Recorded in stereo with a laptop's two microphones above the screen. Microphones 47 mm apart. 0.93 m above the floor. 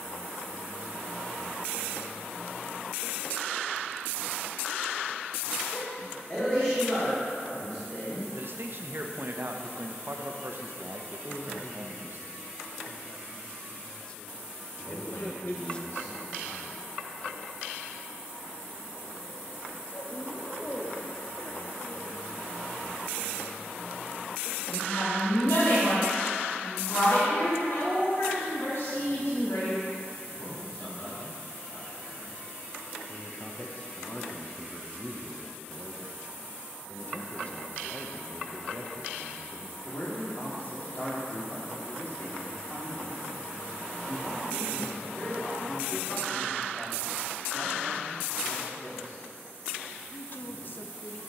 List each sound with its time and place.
5.7 s a man speaking: 20° left (ahead or behind), 2.5 m
8.3 s a man speaking: 50° right (ahead or behind), 0.7 m
11.2 s a man speaking: 25° left (ahead or behind), 0.7 m
14.8 s a man speaking: 80° left, 1.5 m
19.9 s a woman speaking: 35° left (ahead or behind), 1.4 m
24.7 s a woman speaking: 75° left (ahead or behind), 2.5 m
30.4 s a man speaking: 60° left (ahead or behind), 2 m
33.1 s a man speaking: 30° left (ahead or behind), 0.7 m
39.8 s a man speaking: 45° left (ahead or behind), 2 m
45.0 s a man speaking: 40° left (ahead or behind), 1.9 m
50.1 s a woman speaking: 45° left (ahead or behind), 0.6 m